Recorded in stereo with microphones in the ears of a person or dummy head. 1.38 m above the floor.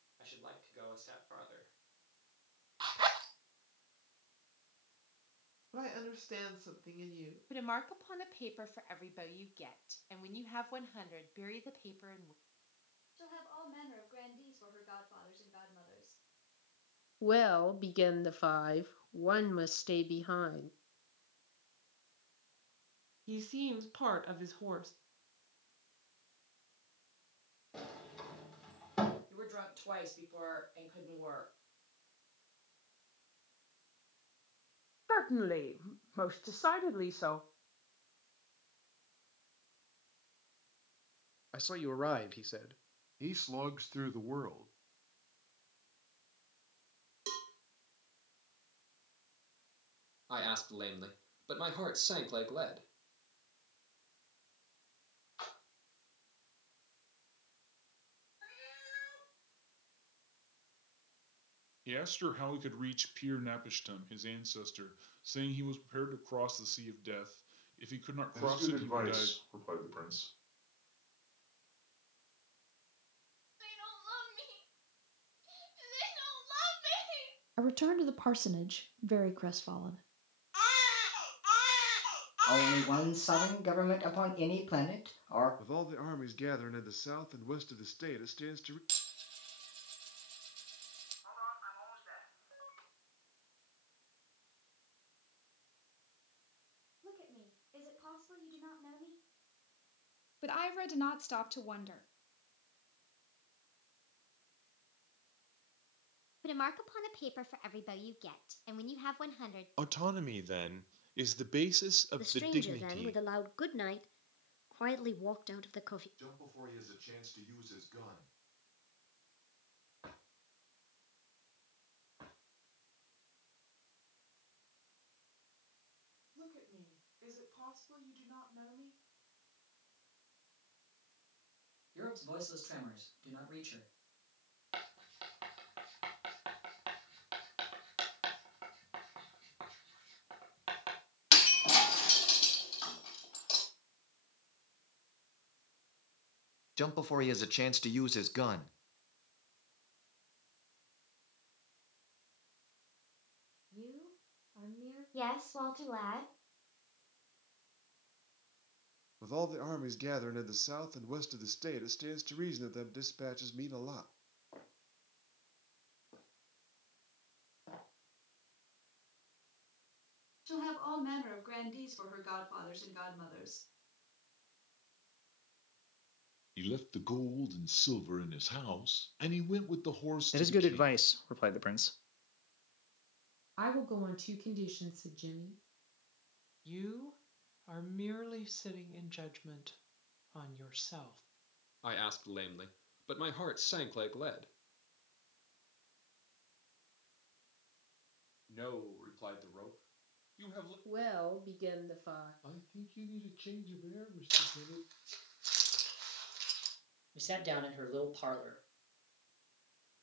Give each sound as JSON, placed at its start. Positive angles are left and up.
{"t": 0.2, "sound": "a man speaking", "side_deg": -45, "distance_m": 4.0}
{"t": 2.8, "sound": "a zipper", "side_deg": -20, "distance_m": 0.8}
{"t": 5.7, "sound": "a woman speaking", "side_deg": -40, "distance_m": 1.9}
{"t": 7.5, "sound": "a woman speaking", "side_deg": 15, "distance_m": 1.3}
{"t": 13.2, "sound": "a woman speaking", "side_deg": 45, "distance_m": 3.5}
{"t": 17.2, "sound": "a woman speaking", "side_deg": 90, "distance_m": 0.6}
{"t": 23.3, "sound": "a woman speaking", "side_deg": -65, "distance_m": 1.1}
{"t": 27.7, "sound": "a sliding door", "side_deg": 0, "distance_m": 3.5}
{"t": 29.3, "sound": "a woman speaking", "side_deg": -50, "distance_m": 4.0}
{"t": 35.1, "sound": "a woman speaking", "side_deg": 20, "distance_m": 0.9}
{"t": 41.5, "sound": "a man speaking", "side_deg": 5, "distance_m": 0.9}
{"t": 43.2, "sound": "a man speaking", "side_deg": -10, "distance_m": 0.5}
{"t": 47.3, "sound": "a cowbell", "side_deg": -40, "distance_m": 0.6}
{"t": 50.3, "sound": "a man speaking", "side_deg": -30, "distance_m": 2.0}
{"t": 55.4, "sound": "a splash", "side_deg": 25, "distance_m": 3.0}
{"t": 58.4, "sound": "a cat meowing", "side_deg": 70, "distance_m": 2.5}
{"t": 61.9, "sound": "a man speaking", "side_deg": -50, "distance_m": 1.2}
{"t": 68.3, "sound": "a man speaking", "side_deg": -10, "distance_m": 4.5}
{"t": 73.6, "sound": "crying", "side_deg": -15, "distance_m": 4.5}
{"t": 77.6, "sound": "a woman speaking", "side_deg": -80, "distance_m": 0.6}
{"t": 80.5, "sound": "a baby crying", "side_deg": 70, "distance_m": 1.6}
{"t": 82.5, "sound": "a man speaking", "side_deg": 35, "distance_m": 2.0}
{"t": 85.6, "sound": "a man speaking", "side_deg": 60, "distance_m": 0.7}
{"t": 88.9, "sound": "dishes clattering", "side_deg": -35, "distance_m": 2.5}
{"t": 91.2, "sound": "a man speaking", "side_deg": -60, "distance_m": 5.5}
{"t": 97.0, "sound": "a woman speaking", "side_deg": -10, "distance_m": 3.0}
{"t": 100.4, "sound": "a woman speaking", "side_deg": 35, "distance_m": 1.3}
{"t": 106.4, "sound": "a woman speaking", "side_deg": 70, "distance_m": 0.6}
{"t": 109.8, "sound": "a man speaking", "side_deg": -45, "distance_m": 0.6}
{"t": 112.2, "sound": "a woman speaking", "side_deg": 60, "distance_m": 0.7}
{"t": 116.2, "sound": "a man speaking", "side_deg": -70, "distance_m": 4.5}
{"t": 120.0, "sound": "a drawer", "side_deg": -20, "distance_m": 3.0}
{"t": 126.3, "sound": "a woman speaking", "side_deg": -60, "distance_m": 4.5}
{"t": 131.9, "sound": "a man speaking", "side_deg": -65, "distance_m": 5.0}
{"t": 134.7, "sound": "writing", "side_deg": -25, "distance_m": 1.7}
{"t": 141.3, "sound": "breaking glass", "side_deg": 35, "distance_m": 4.5}
{"t": 146.8, "sound": "a man speaking", "side_deg": 60, "distance_m": 0.8}
{"t": 153.7, "sound": "a woman speaking", "side_deg": -20, "distance_m": 1.7}
{"t": 155.1, "sound": "a woman speaking", "side_deg": 15, "distance_m": 2.0}
{"t": 159.2, "sound": "a man speaking", "side_deg": -20, "distance_m": 0.9}
{"t": 164.5, "sound": "footsteps", "side_deg": 20, "distance_m": 4.5}
{"t": 170.5, "sound": "a woman speaking", "side_deg": 75, "distance_m": 5.0}
{"t": 176.6, "sound": "a man speaking", "side_deg": 40, "distance_m": 1.0}
{"t": 180.3, "sound": "a man speaking", "side_deg": 50, "distance_m": 0.6}
{"t": 183.6, "sound": "a woman speaking", "side_deg": -80, "distance_m": 1.2}
{"t": 186.7, "sound": "a woman speaking", "side_deg": 0, "distance_m": 1.8}
{"t": 191.8, "sound": "a man speaking", "side_deg": 35, "distance_m": 0.9}
{"t": 198.5, "sound": "a man speaking", "side_deg": 25, "distance_m": 2.0}
{"t": 200.8, "sound": "a woman speaking", "side_deg": -70, "distance_m": 1.0}
{"t": 202.4, "sound": "a man speaking", "side_deg": 40, "distance_m": 1.7}
{"t": 204.3, "sound": "a zipper", "side_deg": -65, "distance_m": 2.0}
{"t": 207.2, "sound": "a man speaking", "side_deg": -40, "distance_m": 3.0}